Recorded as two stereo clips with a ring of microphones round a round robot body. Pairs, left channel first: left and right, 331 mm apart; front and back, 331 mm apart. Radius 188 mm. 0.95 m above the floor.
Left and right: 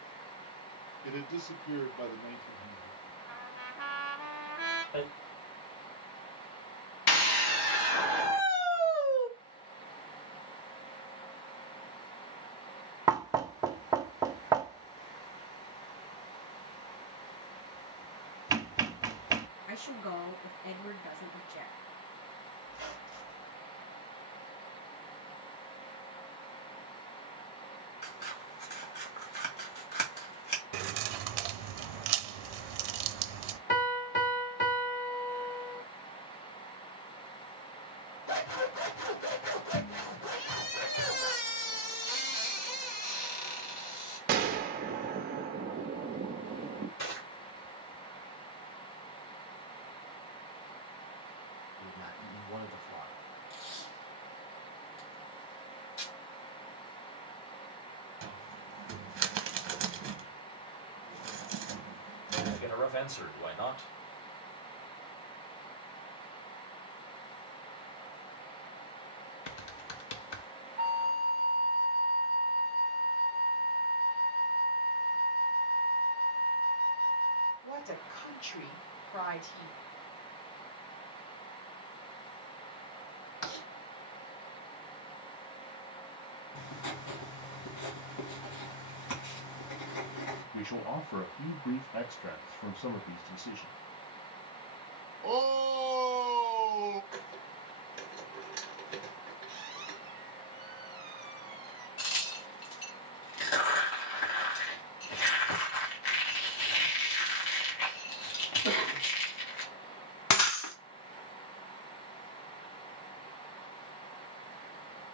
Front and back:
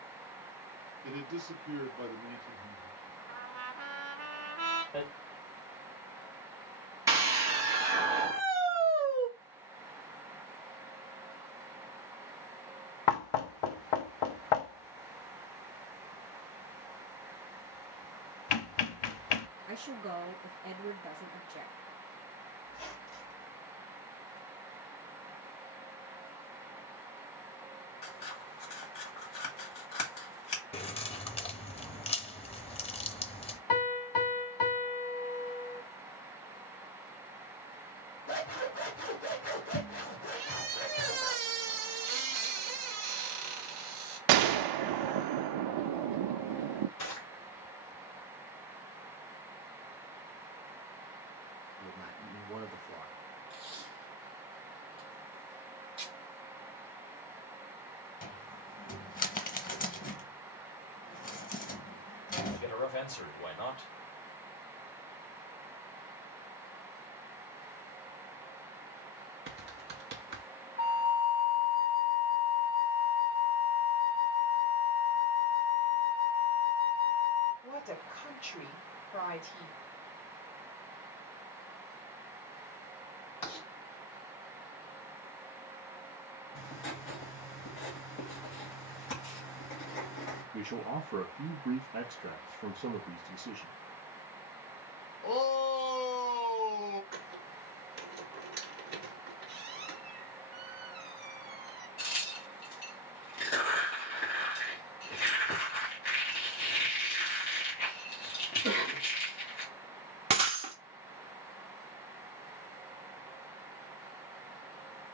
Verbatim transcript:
It had disappeared by the nineteen hundreds. Uh, I should go if Edward doesn't object. One of the fly. I get a rough answer, do I not? What a country! Cried he. We shall offer a few brief extracts from some of these decisions. Oh!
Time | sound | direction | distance
1.0 | a man speaking | 120° left | 1.6 m
3.3 | a trumpet | 140° left | 1.9 m
4.9 | hammering | 90° left | 1.6 m
7.1 | a scream | 100° left | 1.6 m
13.1 | knocking | 10° right | 0.7 m
19.7 | a woman speaking | 105° left | 1.4 m
22.6 | a squeak | 40° left | 2.5 m
28.0 | scissors | 30° left | 2 m
30.7 | keys jangling | 75° right | 0.6 m
33.7 | a piano | 35° left | 2 m
38.3 | scissors | 70° left | 2.5 m
40.4 | a squeak | 130° left | 1.0 m
44.3 | a gunshot | 155° right | 0.6 m
47.0 | crushing | 50° left | 2.5 m
51.8 | a man speaking | 85° left | 2.0 m
53.5 | tape being pulled | 105° left | 1.4 m
58.2 | a cupboard door | 55° right | 1.1 m
62.5 | a man speaking | 50° left | 2.5 m
69.5 | typing on a keyboard | 115° left | 0.6 m
70.8 | a flute | 35° right | 0.7 m
77.6 | a woman speaking | 70° left | 2.5 m
83.4 | writing | 40° left | 2.5 m
86.5 | writing | 55° left | 1.7 m
90.5 | a man speaking | 120° left | 1.1 m
95.2 | a shout | 25° right | 1.6 m
97.1 | a squeak | 155° right | 0.7 m
102.0 | a crack | 65° left | 1.4 m
108.6 | a cough | 110° left | 2 m
110.3 | breaking glass | 110° left | 0.6 m